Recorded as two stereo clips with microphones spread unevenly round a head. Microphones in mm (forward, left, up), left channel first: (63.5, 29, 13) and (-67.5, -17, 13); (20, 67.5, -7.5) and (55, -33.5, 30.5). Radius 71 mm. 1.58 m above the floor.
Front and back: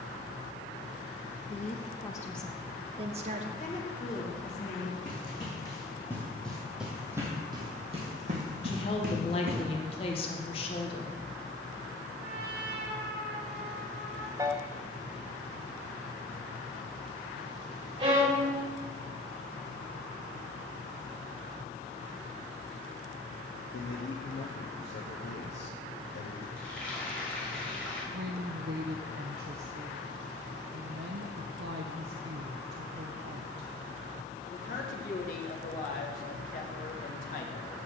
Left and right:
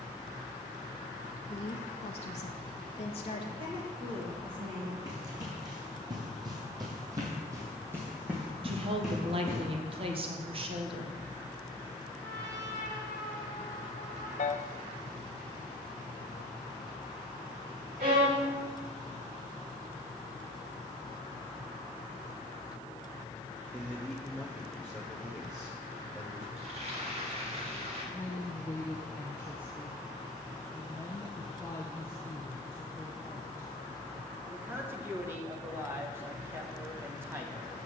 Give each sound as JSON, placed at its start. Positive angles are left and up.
{"t": 1.5, "sound": "a woman speaking", "azimuth_deg": 60, "distance_m": 1.2}
{"t": 3.6, "sound": "a woman speaking", "azimuth_deg": -30, "distance_m": 2.5}
{"t": 5.0, "sound": "running footsteps", "azimuth_deg": -35, "distance_m": 3.5}
{"t": 8.6, "sound": "a woman speaking", "azimuth_deg": -35, "distance_m": 1.4}
{"t": 12.2, "sound": "a trumpet", "azimuth_deg": -155, "distance_m": 2.5}
{"t": 14.4, "sound": "a piano", "azimuth_deg": 140, "distance_m": 0.7}
{"t": 18.0, "sound": "a violin", "azimuth_deg": -100, "distance_m": 5.0}
{"t": 23.7, "sound": "a man speaking", "azimuth_deg": 20, "distance_m": 1.0}
{"t": 26.6, "sound": "frying", "azimuth_deg": -60, "distance_m": 2.5}
{"t": 28.1, "sound": "a woman speaking", "azimuth_deg": -170, "distance_m": 0.7}
{"t": 34.5, "sound": "a man speaking", "azimuth_deg": -10, "distance_m": 1.1}